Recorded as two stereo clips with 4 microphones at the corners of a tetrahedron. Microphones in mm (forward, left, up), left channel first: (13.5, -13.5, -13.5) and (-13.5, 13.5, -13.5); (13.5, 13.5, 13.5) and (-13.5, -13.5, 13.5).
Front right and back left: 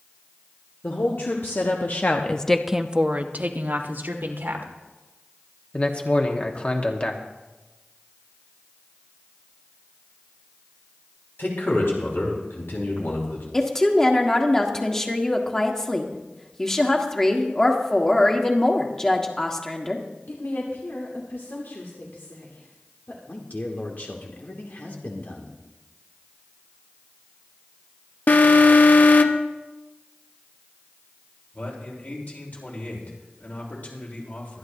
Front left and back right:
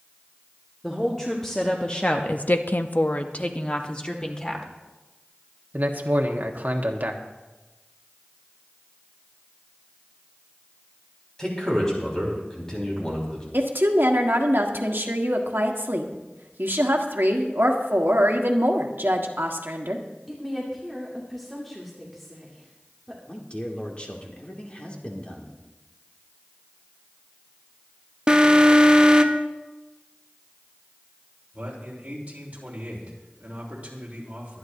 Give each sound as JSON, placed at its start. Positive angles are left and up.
{"t": 0.8, "sound": "a woman speaking", "azimuth_deg": -35, "distance_m": 1.8}
{"t": 5.7, "sound": "a man speaking", "azimuth_deg": -100, "distance_m": 1.3}
{"t": 11.4, "sound": "a man speaking", "azimuth_deg": -25, "distance_m": 4.5}
{"t": 13.5, "sound": "a woman speaking", "azimuth_deg": -125, "distance_m": 1.4}
{"t": 20.3, "sound": "a woman speaking", "azimuth_deg": -45, "distance_m": 2.0}
{"t": 23.3, "sound": "a man speaking", "azimuth_deg": -10, "distance_m": 2.0}
{"t": 28.3, "sound": "an alarm", "azimuth_deg": -70, "distance_m": 0.7}
{"t": 31.5, "sound": "a man speaking", "azimuth_deg": -85, "distance_m": 3.0}